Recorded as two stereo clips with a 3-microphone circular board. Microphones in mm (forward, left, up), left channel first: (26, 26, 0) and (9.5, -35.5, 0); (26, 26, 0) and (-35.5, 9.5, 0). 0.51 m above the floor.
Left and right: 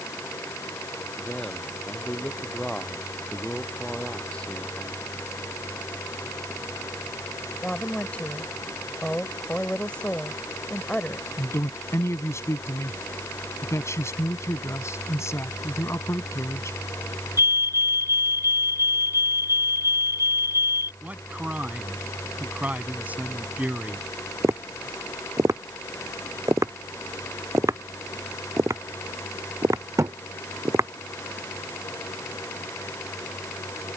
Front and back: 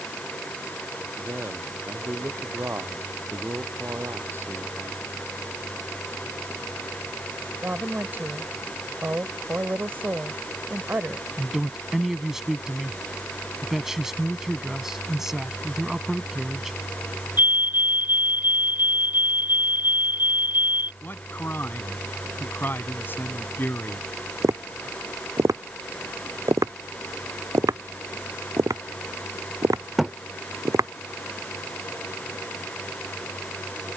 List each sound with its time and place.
1.2 s a man speaking: 145° left
7.6 s a woman speaking: 145° left
11.4 s a man speaking: 110° left
17.4 s a fire alarm: 115° right
21.0 s a man speaking: 40° right
24.4 s tapping: 140° right
30.0 s a thud: 80° right